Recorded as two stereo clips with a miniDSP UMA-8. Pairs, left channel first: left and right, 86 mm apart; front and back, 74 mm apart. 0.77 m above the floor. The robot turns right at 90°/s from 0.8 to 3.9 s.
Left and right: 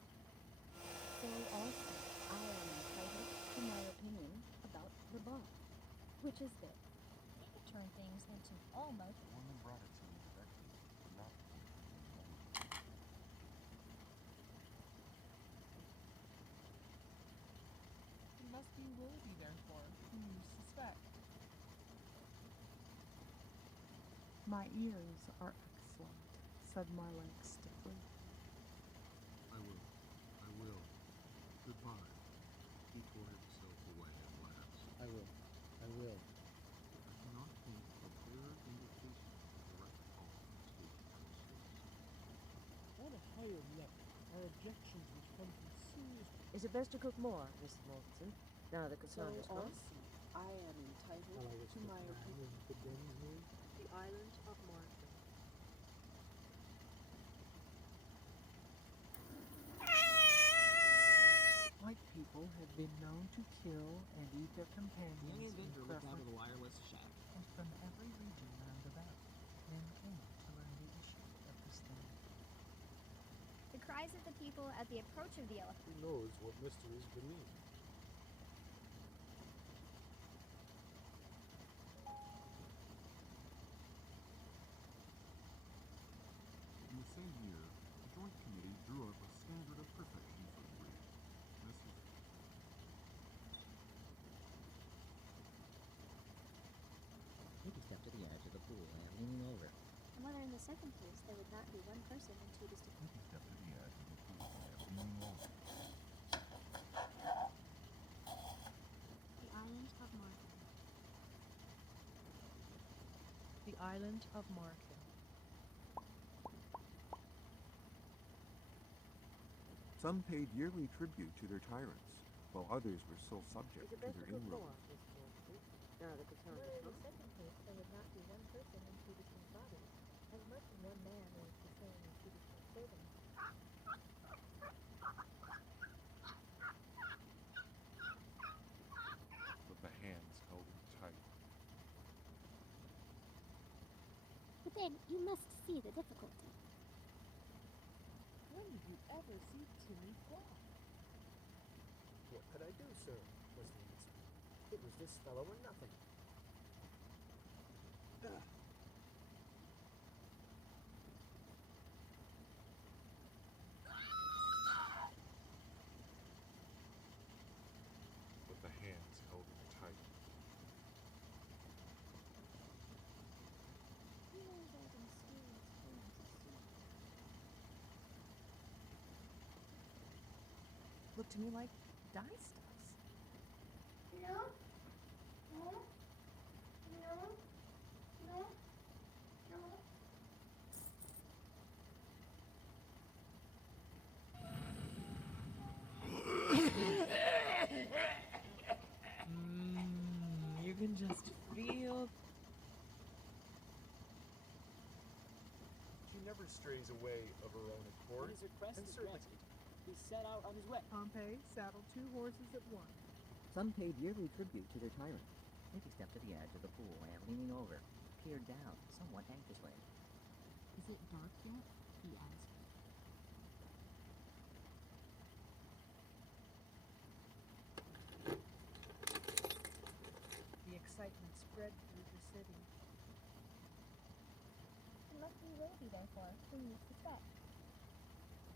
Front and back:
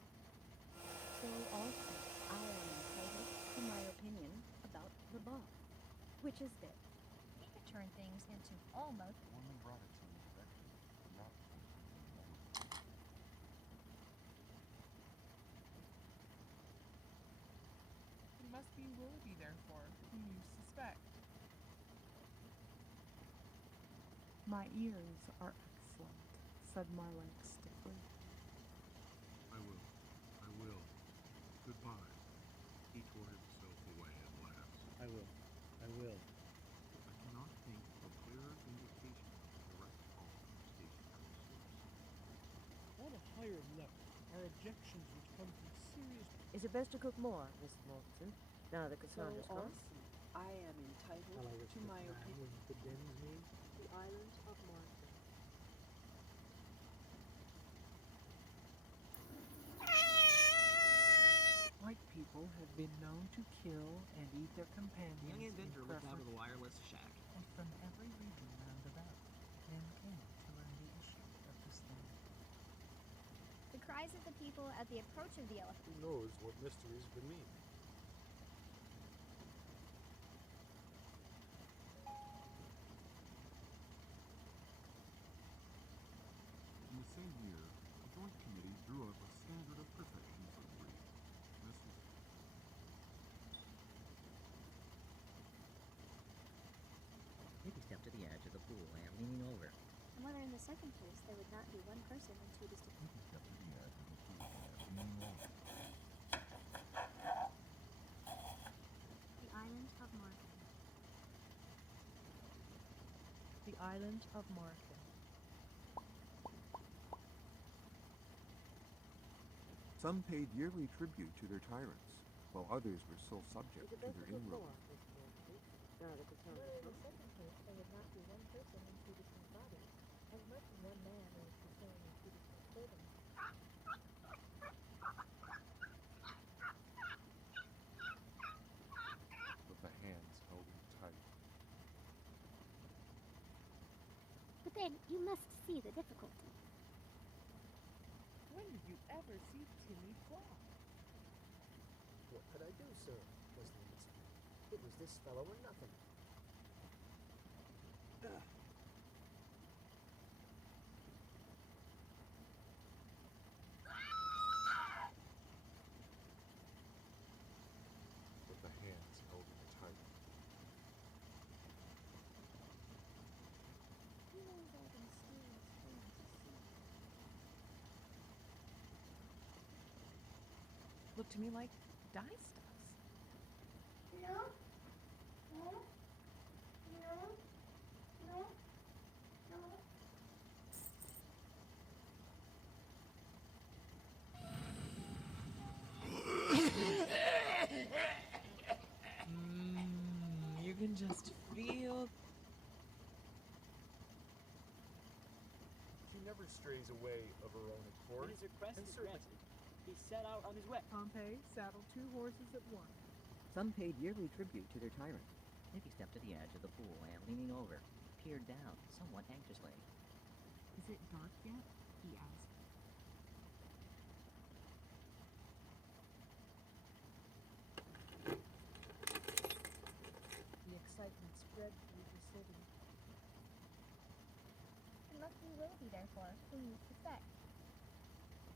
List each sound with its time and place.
1.1 s a woman speaking: 165° right; by 6.8 s 85° left
7.4 s a woman speaking: 100° left
9.2 s a man speaking: 40° left
12.5 s a camera shutter: 165° right
18.4 s a woman speaking: 95° left
24.5 s a woman speaking: 125° left
29.5 s a man speaking: 60° left
35.0 s a man speaking: 120° left
37.1 s a man speaking: 65° right
43.0 s a man speaking: 90° left
46.5 s a woman speaking: 125° right
49.1 s a woman speaking: 105° right
51.3 s a man speaking: 100° right
53.8 s a woman speaking: 5° left
59.1 s a cat meowing: 30° left
61.8 s a woman speaking: 120° left
65.2 s a man speaking: 100° left
67.3 s a woman speaking: 45° left
73.7 s a woman speaking: 35° left
75.9 s a man speaking: 95° left
82.0 s a ringtone: 100° right
86.9 s a man speaking: 135° left
93.5 s a chime: 35° left
97.6 s a man speaking: 80° left
100.2 s a woman speaking: 130° right
103.0 s a man speaking: 25° right
104.4 s chopping: 60° left
109.4 s a woman speaking: 65° left
113.7 s a woman speaking: 175° left
116.0 s a pop: 20° left
120.0 s a man speaking: 140° left
123.8 s a woman speaking: 5° left
126.5 s a woman speaking: 30° left
133.4 s a squeak: 70° right
139.7 s a man speaking: 170° left
144.7 s a woman speaking: 70° left
148.5 s a woman speaking: 115° left
152.3 s a man speaking: 150° left
158.2 s a gasp: 130° left
163.8 s a scream: 80° right
168.5 s a man speaking: 10° right
174.3 s a woman speaking: 50° left
181.2 s a woman speaking: 70° right
184.1 s a child speaking: 40° left
190.7 s a dropped coin: 135° left
194.3 s a cough: 90° left
201.1 s a rattle: 25° left
206.1 s a man speaking: 140° left
208.2 s a man speaking: 110° left
210.9 s a woman speaking: 45° left
213.5 s a man speaking: 70° left
215.7 s a man speaking: 70° right
220.8 s a woman speaking: 120° left
227.8 s keys jangling: 130° right
230.7 s a woman speaking: straight ahead
235.1 s a woman speaking: 80° left